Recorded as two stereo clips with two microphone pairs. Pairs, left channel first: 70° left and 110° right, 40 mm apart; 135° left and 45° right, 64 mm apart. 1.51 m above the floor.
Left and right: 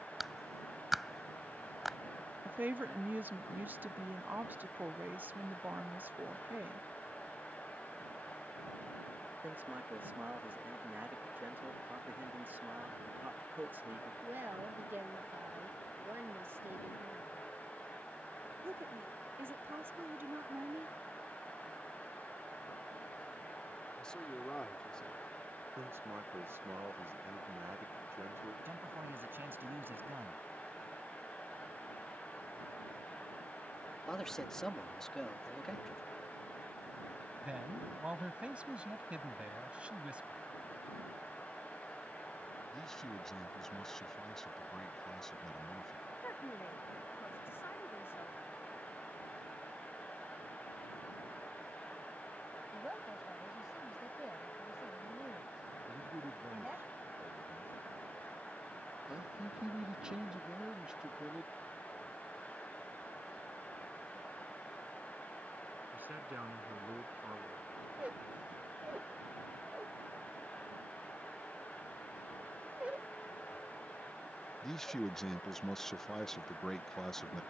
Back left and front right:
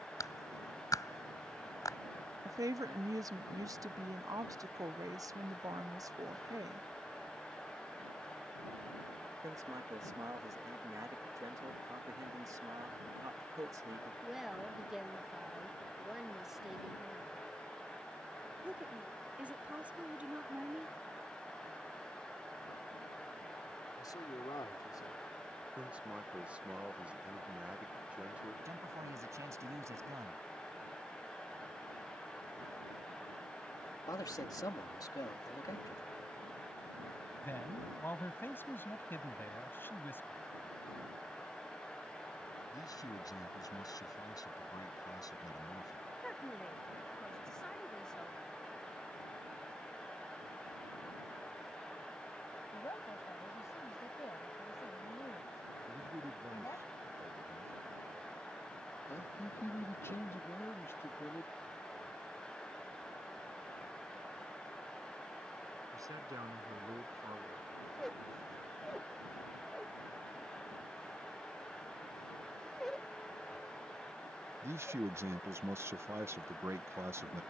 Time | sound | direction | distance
0.2 | a clap | 165° left | ?
2.5 | a woman speaking | 70° right | ?
9.4 | a man speaking | 75° right | ?
14.2 | a woman speaking | 130° right | ?
18.6 | a woman speaking | 115° right | ?
24.0 | a man speaking | 140° left | ?
25.8 | a man speaking | 115° right | ?
28.6 | a man speaking | 85° right | ?
34.1 | a man speaking | 145° left | ?
37.4 | a man speaking | 170° right | ?
42.7 | a man speaking | 150° left | ?
46.2 | a woman speaking | 50° left | ?
52.7 | a woman speaking | 175° left | ?
55.9 | a man speaking | 95° right | ?
59.1 | a man speaking | 175° right | ?
65.9 | a man speaking | 75° right | ?
67.8 | a squeak | 140° right | ?
74.6 | a man speaking | 10° right | ?